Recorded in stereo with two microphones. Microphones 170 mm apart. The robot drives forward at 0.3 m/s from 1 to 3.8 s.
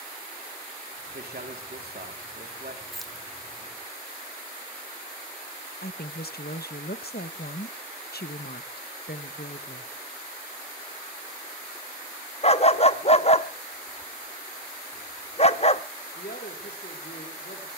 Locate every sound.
1.1 s a man speaking: 80° right, 3.5 m
2.9 s keys jangling: centre (ahead or behind), 0.8 m
5.8 s a woman speaking: 80° left, 1.2 m
12.4 s a dog barking: 40° left (ahead or behind), 0.7 m
16.1 s a woman speaking: 75° left (ahead or behind), 4 m